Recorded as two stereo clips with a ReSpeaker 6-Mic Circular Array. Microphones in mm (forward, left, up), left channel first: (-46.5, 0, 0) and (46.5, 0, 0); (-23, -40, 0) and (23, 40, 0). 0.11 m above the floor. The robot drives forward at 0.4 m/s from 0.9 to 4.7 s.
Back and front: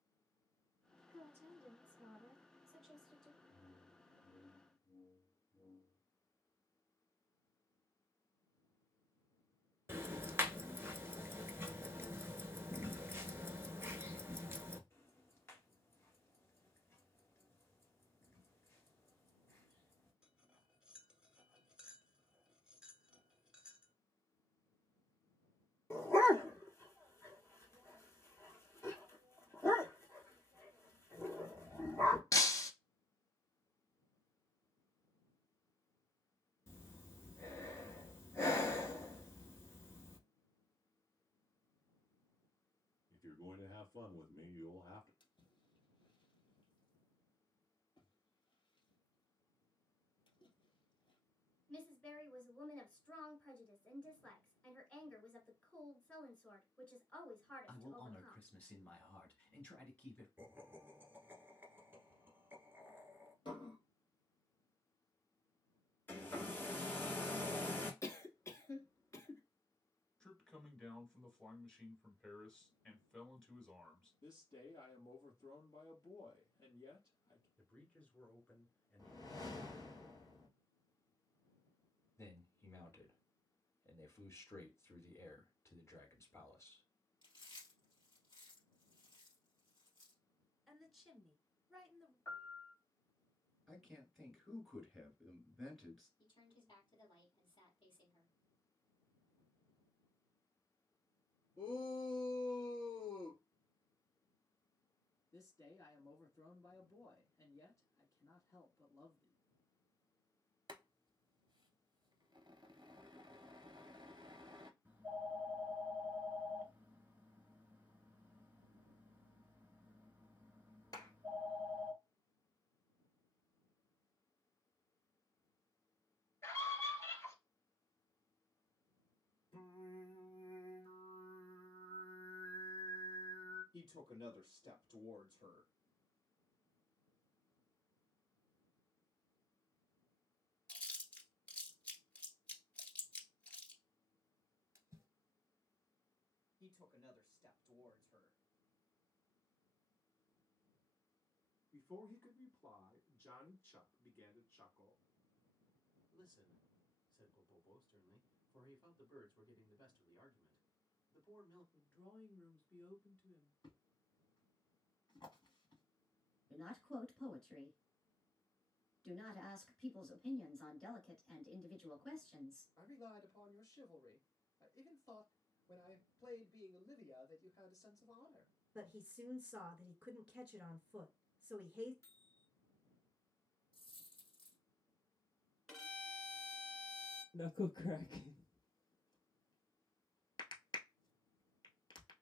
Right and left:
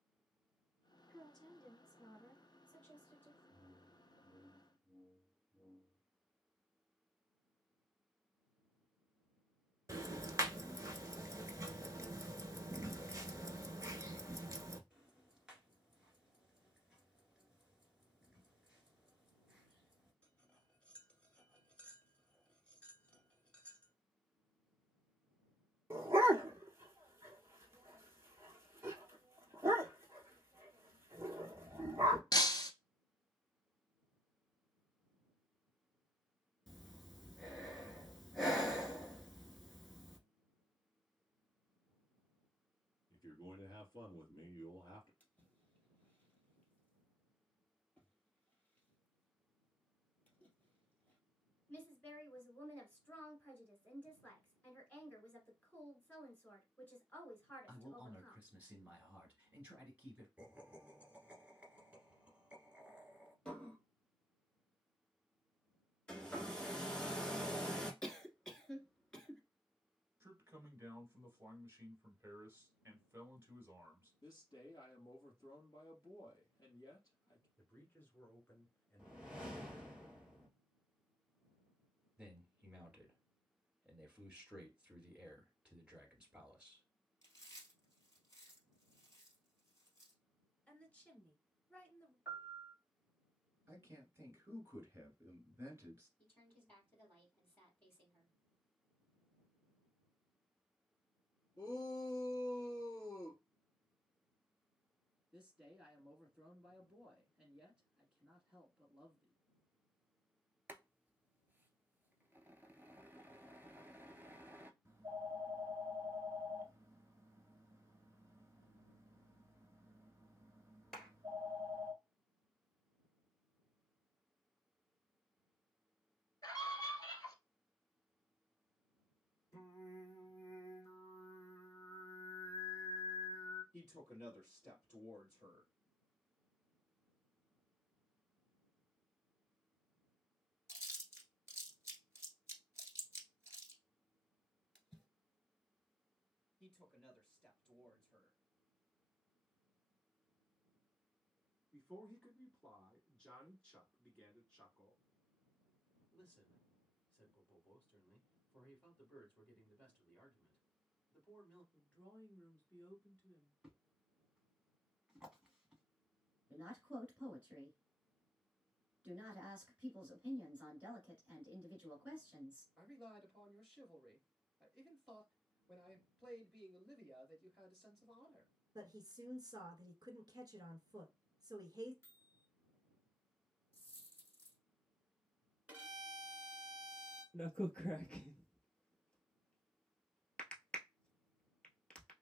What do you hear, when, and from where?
1.1 s a woman speaking: 40° right, 1.8 m; by 3.4 s 110° right, 1.7 m
3.5 s a whoosh: 155° left, 0.7 m; by 6.0 s 165° left, 1.1 m
9.9 s ticking: 40° left, 0.6 m
14.9 s ticking: 140° left, 1.5 m
20.2 s cutlery clinking: 65° right, 0.9 m
25.9 s a dog barking: 120° left, 0.9 m
32.3 s breaking glass: 140° right, 0.5 m
36.7 s breathing: 155° left, 1.1 m
43.1 s a man speaking: 150° right, 2.5 m
45.2 s a splash: 170° left, 1.5 m
51.7 s a woman speaking: 135° right, 1.6 m
57.7 s a man speaking: 120° left, 1.9 m
60.4 s laughter: 10° left, 1.1 m
63.5 s dishes clattering: 160° left, 2 m
66.1 s a hair dryer: 175° right, 1.2 m
68.0 s a cough: 165° left, 1.3 m
70.2 s a man speaking: 105° left, 1.5 m
74.2 s a man speaking: 160° right, 2 m
77.6 s a man speaking: 130° right, 1.3 m
79.0 s a whoosh: 140° left, 1.4 m
82.2 s a man speaking: 135° left, 1.5 m
87.2 s chewing: 170° right, 1.7 m
90.7 s a woman speaking: 90° right, 1.2 m
92.2 s a piano: 130° left, 1.5 m
93.7 s a man speaking: 90° left, 1.5 m
96.2 s a woman speaking: 170° left, 2.5 m
101.6 s a shout: 150° right, 2.0 m
105.3 s a man speaking: 145° left, 2 m
110.7 s boiling: 5° right, 0.6 m
114.8 s a phone ringing: 45° left, 0.9 m
120.9 s a clap: 155° left, 1.8 m
126.4 s a scream: 140° right, 2 m
129.5 s singing: 175° right, 2 m
133.7 s a man speaking: 170° left, 2.5 m
140.7 s chewing: 105° left, 1.0 m
144.8 s a splash: 35° right, 1.0 m
146.6 s a man speaking: 160° left, 2.5 m
151.7 s a man speaking: 175° left, 1.4 m
156.1 s a man speaking: 170° left, 2.5 m
161.7 s a woman speaking: 150° right, 1.3 m
163.6 s a thud: 145° left, 1.5 m
166.5 s a woman speaking: 105° left, 1.6 m
172.8 s a man speaking: 155° left, 1.9 m
178.8 s a woman speaking: 70° left, 1.4 m
182.0 s a microwave: 150° right, 0.9 m
183.7 s a dropped coin: 170° left, 2.5 m
185.7 s a violin: 100° left, 1.6 m
187.3 s a crack: 165° left, 0.9 m